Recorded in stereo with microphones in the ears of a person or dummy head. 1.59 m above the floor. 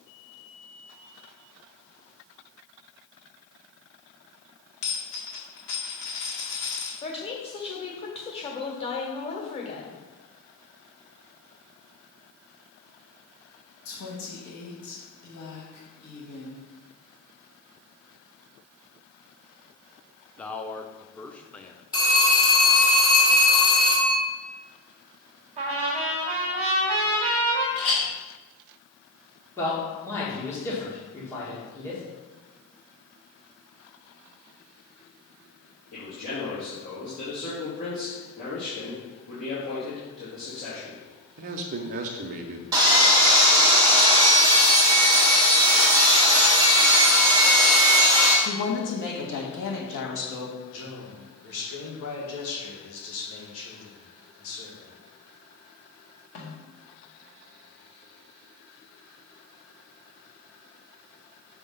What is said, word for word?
Which means that you'll be put to the trouble of dying all over again. Twenty-eight black even. Thou art the first man. Well, my view is different, replied Edith. It was generally supposed that a certain Prince Narishkin would be appointed to the succession. It has been estimated. He wanted to make a gigantic gyroscope. Joan, restrained by a gesture, has dismayed children and servants.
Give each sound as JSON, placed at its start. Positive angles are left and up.
{"t": 4.8, "sound": "a dropped coin", "side_deg": 55, "distance_m": 1.7}
{"t": 7.0, "sound": "a woman speaking", "side_deg": 35, "distance_m": 1.5}
{"t": 13.8, "sound": "a woman speaking", "side_deg": 75, "distance_m": 2.0}
{"t": 20.4, "sound": "a man speaking", "side_deg": 10, "distance_m": 0.7}
{"t": 21.9, "sound": "a phone ringing", "side_deg": 20, "distance_m": 2.5}
{"t": 25.6, "sound": "a trumpet", "side_deg": -35, "distance_m": 1.6}
{"t": 27.8, "sound": "a clink", "side_deg": 30, "distance_m": 2.5}
{"t": 29.6, "sound": "a man speaking", "side_deg": 15, "distance_m": 1.9}
{"t": 35.9, "sound": "a man speaking", "side_deg": 35, "distance_m": 2.5}
{"t": 41.4, "sound": "a man speaking", "side_deg": -50, "distance_m": 0.6}
{"t": 42.7, "sound": "sawing", "side_deg": -20, "distance_m": 1.4}
{"t": 48.5, "sound": "a woman speaking", "side_deg": 65, "distance_m": 1.8}
{"t": 50.7, "sound": "a man speaking", "side_deg": 80, "distance_m": 2.0}
{"t": 56.4, "sound": "a snare drum", "side_deg": 45, "distance_m": 1.4}